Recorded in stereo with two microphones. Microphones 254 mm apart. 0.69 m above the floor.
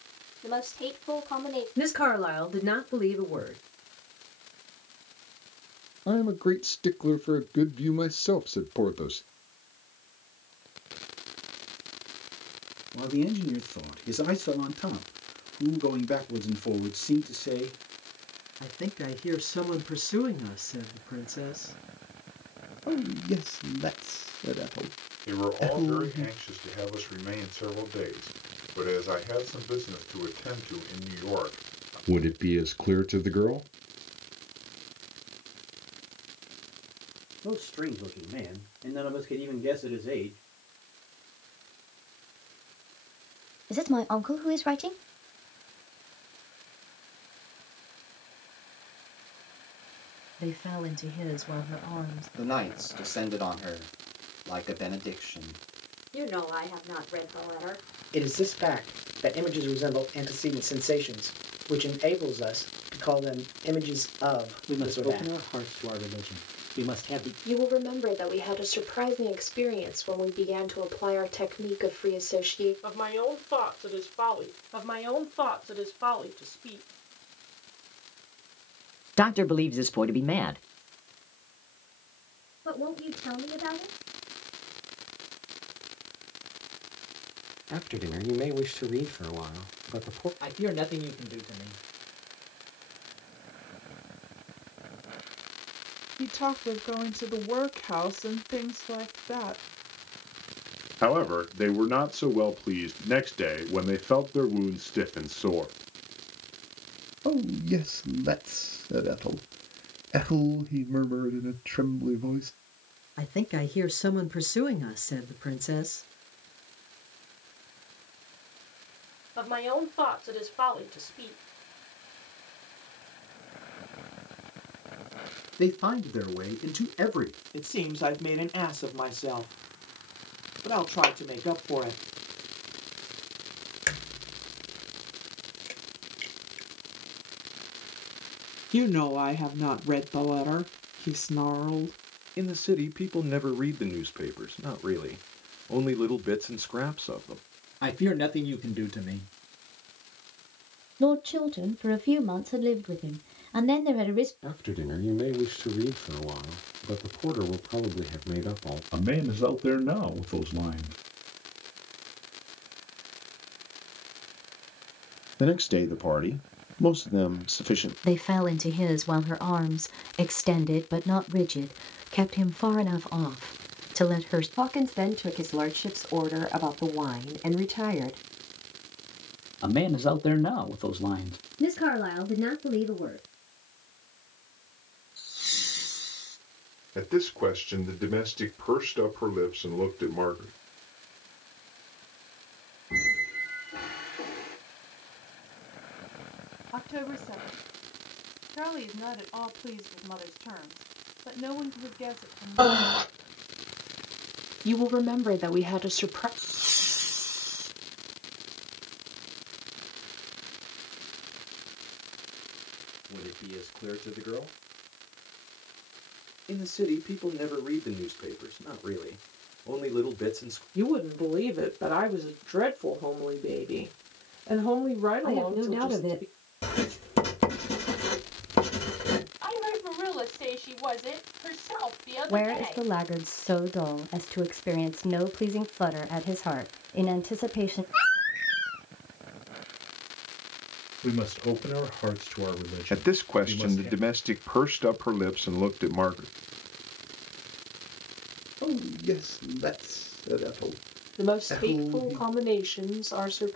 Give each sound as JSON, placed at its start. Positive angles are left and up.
{"t": 0.4, "sound": "a woman speaking", "side_deg": 20, "distance_m": 3.5}
{"t": 1.8, "sound": "a woman speaking", "side_deg": 35, "distance_m": 2.5}
{"t": 6.1, "sound": "a man speaking", "side_deg": 25, "distance_m": 0.5}
{"t": 12.9, "sound": "a man speaking", "side_deg": 40, "distance_m": 1.3}
{"t": 18.6, "sound": "a woman speaking", "side_deg": 50, "distance_m": 1.7}
{"t": 22.9, "sound": "a man speaking", "side_deg": 30, "distance_m": 0.6}
{"t": 25.3, "sound": "a man speaking", "side_deg": 35, "distance_m": 3.0}
{"t": 32.1, "sound": "a man speaking", "side_deg": -40, "distance_m": 0.7}
{"t": 37.4, "sound": "a man speaking", "side_deg": -10, "distance_m": 1.5}
{"t": 43.7, "sound": "a woman speaking", "side_deg": -5, "distance_m": 0.8}
{"t": 50.4, "sound": "a woman speaking", "side_deg": 30, "distance_m": 1.2}
{"t": 52.4, "sound": "a man speaking", "side_deg": 15, "distance_m": 3.0}
{"t": 56.1, "sound": "a woman speaking", "side_deg": 45, "distance_m": 2.5}
{"t": 58.1, "sound": "a man speaking", "side_deg": 5, "distance_m": 3.0}
{"t": 64.7, "sound": "a man speaking", "side_deg": 20, "distance_m": 1.7}
{"t": 67.5, "sound": "a woman speaking", "side_deg": 35, "distance_m": 2.5}
{"t": 72.8, "sound": "a woman speaking", "side_deg": 25, "distance_m": 3.0}
{"t": 74.7, "sound": "a woman speaking", "side_deg": 5, "distance_m": 2.5}
{"t": 79.2, "sound": "a man speaking", "side_deg": 5, "distance_m": 0.5}
{"t": 82.7, "sound": "a woman speaking", "side_deg": 55, "distance_m": 1.8}
{"t": 87.7, "sound": "a man speaking", "side_deg": -5, "distance_m": 1.3}
{"t": 90.4, "sound": "a man speaking", "side_deg": 40, "distance_m": 2.0}
{"t": 96.2, "sound": "a woman speaking", "side_deg": 10, "distance_m": 0.7}
{"t": 101.0, "sound": "a man speaking", "side_deg": 0, "distance_m": 0.7}
{"t": 107.2, "sound": "a man speaking", "side_deg": -35, "distance_m": 0.7}
{"t": 113.2, "sound": "a woman speaking", "side_deg": 50, "distance_m": 0.8}
{"t": 119.4, "sound": "a woman speaking", "side_deg": 35, "distance_m": 3.0}
{"t": 125.6, "sound": "a man speaking", "side_deg": 65, "distance_m": 1.5}
{"t": 127.5, "sound": "a man speaking", "side_deg": 20, "distance_m": 1.6}
{"t": 131.0, "sound": "a clap", "side_deg": -10, "distance_m": 1.3}
{"t": 133.9, "sound": "a crack", "side_deg": 30, "distance_m": 0.7}
{"t": 138.7, "sound": "a woman speaking", "side_deg": 25, "distance_m": 0.9}
{"t": 142.4, "sound": "a man speaking", "side_deg": -5, "distance_m": 0.7}
{"t": 147.8, "sound": "a man speaking", "side_deg": 45, "distance_m": 1.5}
{"t": 151.0, "sound": "a woman speaking", "side_deg": -25, "distance_m": 0.8}
{"t": 154.4, "sound": "a man speaking", "side_deg": 20, "distance_m": 1.3}
{"t": 158.9, "sound": "a man speaking", "side_deg": -35, "distance_m": 1.1}
{"t": 165.4, "sound": "a man speaking", "side_deg": 25, "distance_m": 0.6}
{"t": 168.0, "sound": "a woman speaking", "side_deg": 0, "distance_m": 0.6}
{"t": 174.6, "sound": "a woman speaking", "side_deg": -10, "distance_m": 0.8}
{"t": 179.6, "sound": "a man speaking", "side_deg": 20, "distance_m": 0.9}
{"t": 181.6, "sound": "a woman speaking", "side_deg": 50, "distance_m": 1.5}
{"t": 185.2, "sound": "laughter", "side_deg": 40, "distance_m": 1.0}
{"t": 186.9, "sound": "a man speaking", "side_deg": 0, "distance_m": 2.5}
{"t": 192.9, "sound": "a squeak", "side_deg": 40, "distance_m": 1.2}
{"t": 196.7, "sound": "a woman speaking", "side_deg": 20, "distance_m": 3.0}
{"t": 202.6, "sound": "breathing", "side_deg": -20, "distance_m": 0.9}
{"t": 204.7, "sound": "a woman speaking", "side_deg": 0, "distance_m": 1.4}
{"t": 206.4, "sound": "laughter", "side_deg": -10, "distance_m": 0.8}
{"t": 213.1, "sound": "a man speaking", "side_deg": 25, "distance_m": 3.0}
{"t": 216.5, "sound": "a man speaking", "side_deg": 10, "distance_m": 1.7}
{"t": 220.8, "sound": "a woman speaking", "side_deg": -5, "distance_m": 1.6}
{"t": 225.2, "sound": "a woman speaking", "side_deg": -20, "distance_m": 1.0}
{"t": 226.6, "sound": "writing", "side_deg": 25, "distance_m": 2.0}
{"t": 229.4, "sound": "a woman speaking", "side_deg": 15, "distance_m": 3.5}
{"t": 232.3, "sound": "a woman speaking", "side_deg": 5, "distance_m": 0.8}
{"t": 237.9, "sound": "a baby crying", "side_deg": 70, "distance_m": 1.5}
{"t": 241.0, "sound": "a man speaking", "side_deg": 40, "distance_m": 2.5}
{"t": 242.9, "sound": "a man speaking", "side_deg": -5, "distance_m": 0.7}
{"t": 248.6, "sound": "a man speaking", "side_deg": 40, "distance_m": 1.7}
{"t": 251.2, "sound": "a woman speaking", "side_deg": 15, "distance_m": 2.5}